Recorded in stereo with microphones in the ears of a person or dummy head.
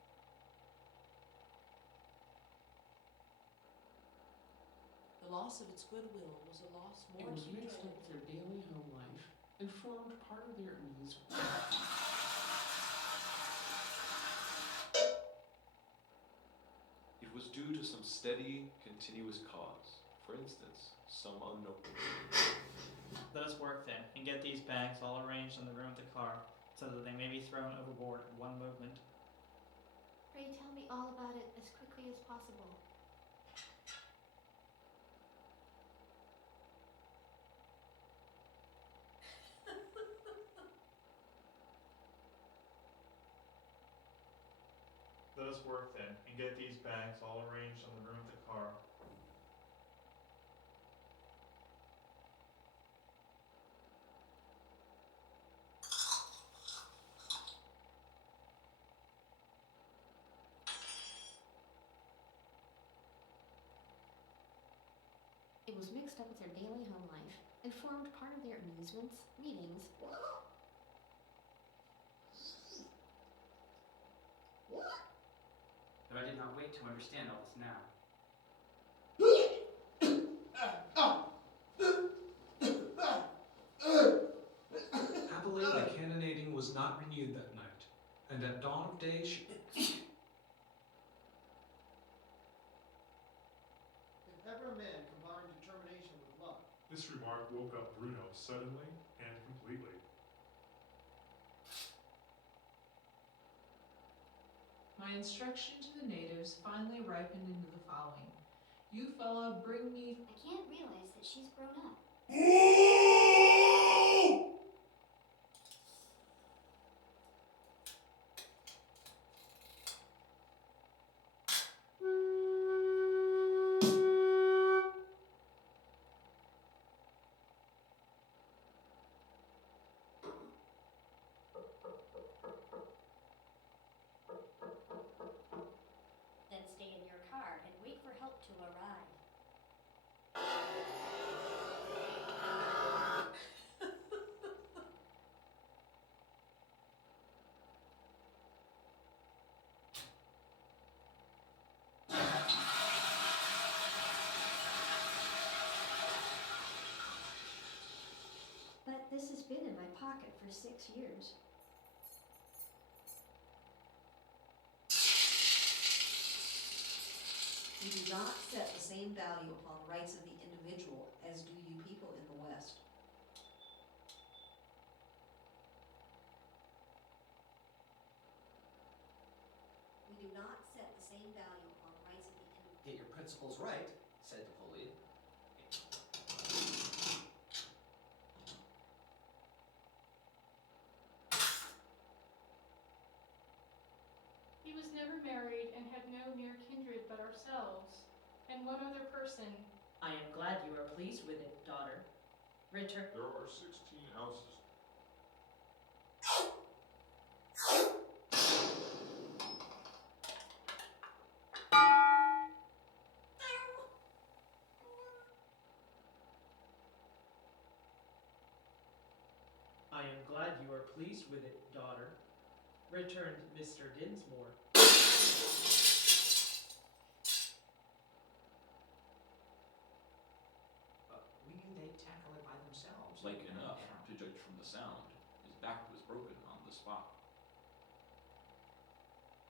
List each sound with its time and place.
5.2 s a woman speaking: 55° left (ahead or behind), 0.5 m; by 8.2 s 25° left (ahead or behind), 1.4 m
7.2 s a woman speaking: 35° left (ahead or behind), 0.9 m
11.3 s a toilet flushing: 80° left, 0.7 m
14.9 s a cowbell: 25° left (ahead or behind), 0.5 m
17.2 s a man speaking: 10° left (ahead or behind), 0.6 m
21.8 s breathing: 15° left (ahead or behind), 0.6 m
23.3 s a man speaking: 45° left (ahead or behind), 0.5 m
30.3 s a woman speaking: 10° right (ahead or behind), 0.6 m
33.5 s a squeak: 35° left (ahead or behind), 1.1 m
39.2 s a giggle: 55° left (ahead or behind), 1.3 m
45.4 s a man speaking: 50° left (ahead or behind), 0.6 m
49.0 s an explosion: 15° left (ahead or behind), 1.9 m
55.8 s chewing: 50° left (ahead or behind), 1.8 m
60.7 s cutlery clinking: 55° left (ahead or behind), 1.9 m
65.7 s a woman speaking: 75° left (ahead or behind), 0.6 m
70.0 s a zipper: 25° right (ahead or behind), 0.5 m
76.1 s a man speaking: 60° left (ahead or behind), 1.2 m
79.2 s a shout: 55° left (ahead or behind), 0.9 m
85.3 s a man speaking: 45° left (ahead or behind), 1.1 m
89.5 s a sneeze: 30° left (ahead or behind), 0.9 m
94.3 s a man speaking: 25° left (ahead or behind), 0.8 m
96.9 s a man speaking: 40° left (ahead or behind), 1.2 m
101.6 s tearing paper: 30° left (ahead or behind), 1.3 m
105.0 s a woman speaking: 80° left, 1.7 m
110.3 s a woman speaking: 35° left (ahead or behind), 1.2 m
112.3 s a scream: 75° left (ahead or behind), 1.3 m
115.5 s tape being pulled: 40° left (ahead or behind), 0.9 m
118.4 s a camera shutter: 55° left (ahead or behind), 0.9 m
122.0 s a flute: 20° left (ahead or behind), 1.1 m
123.8 s a snare drum: 50° right (ahead or behind), 0.7 m
130.2 s dishes clattering: 55° left (ahead or behind), 1.9 m
131.5 s knocking: 40° left (ahead or behind), 1.1 m
136.5 s a woman speaking: 25° left (ahead or behind), 1.5 m
140.3 s a zipper: 5° left (ahead or behind), 0.5 m
143.3 s a giggle: centre (ahead or behind), 0.8 m
149.9 s tearing paper: 30° right (ahead or behind), 0.7 m
152.1 s a toilet flushing: 40° left (ahead or behind), 0.9 m
158.9 s a woman speaking: 65° left (ahead or behind), 0.7 m
161.6 s a bell: 40° left (ahead or behind), 1.7 m
164.9 s frying: 45° right (ahead or behind), 0.6 m
167.8 s a woman speaking: 30° left (ahead or behind), 1.1 m
173.3 s a squeak: 40° left (ahead or behind), 1.0 m
180.1 s a woman speaking: 40° left (ahead or behind), 0.9 m
182.8 s a man speaking: 65° left (ahead or behind), 1.2 m
185.7 s tape being pulled: 30° left (ahead or behind), 1.6 m
191.3 s breaking glass: 45° left (ahead or behind), 1.9 m
194.6 s a woman speaking: 40° left (ahead or behind), 0.7 m
200.0 s a woman speaking: 55° left (ahead or behind), 1.7 m
203.1 s a man speaking: 35° left (ahead or behind), 0.7 m
206.2 s tape being pulled: 15° left (ahead or behind), 1.2 m
208.3 s a gunshot: 60° left (ahead or behind), 1.3 m
210.2 s crushing: 70° left (ahead or behind), 0.9 m
211.7 s a clunk: 45° left (ahead or behind), 0.5 m
213.4 s a cat meowing: 25° left (ahead or behind), 1.4 m
219.9 s a woman speaking: 55° left (ahead or behind), 0.9 m
224.7 s breaking glass: 10° left (ahead or behind), 1.4 m
231.1 s a man speaking: 75° left (ahead or behind), 1.9 m
233.2 s a man speaking: 65° left (ahead or behind), 0.7 m